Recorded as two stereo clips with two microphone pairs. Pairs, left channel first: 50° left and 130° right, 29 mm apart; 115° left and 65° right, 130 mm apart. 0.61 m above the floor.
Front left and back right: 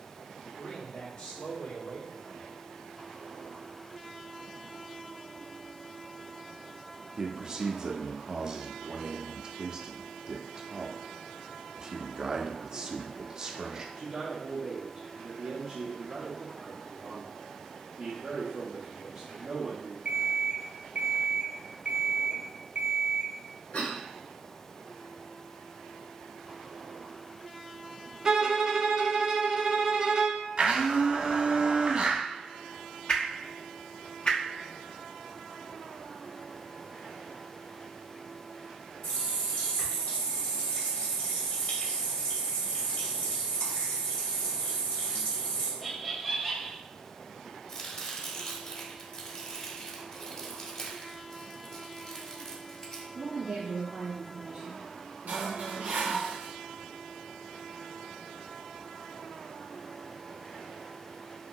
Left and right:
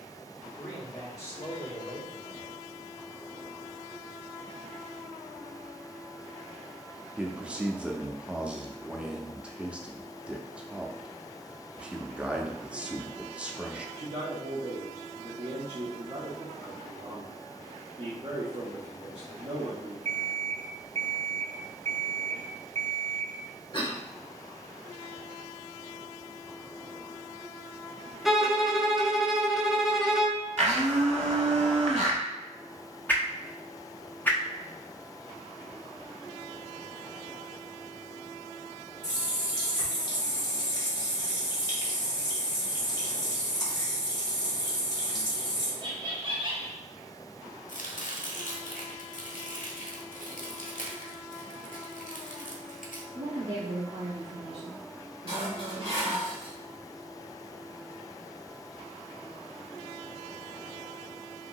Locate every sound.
0.6 s a man speaking: 60° left, 2 m
7.2 s a man speaking: 140° right, 0.6 m
14.0 s a man speaking: 70° right, 1.0 m
20.1 s an alarm clock: 90° right, 0.6 m
23.7 s a cough: 75° left, 1.4 m
28.2 s a violin: 155° right, 0.7 m
30.6 s a blender: 85° right, 1.2 m
33.1 s a whoosh: 55° left, 1.0 m
39.0 s a running tap: 60° left, 2 m
45.8 s laughter: 40° right, 0.7 m
47.7 s chopping: 110° left, 0.9 m
53.1 s a woman speaking: 85° right, 1.3 m
55.3 s dishes clattering: 110° right, 2.5 m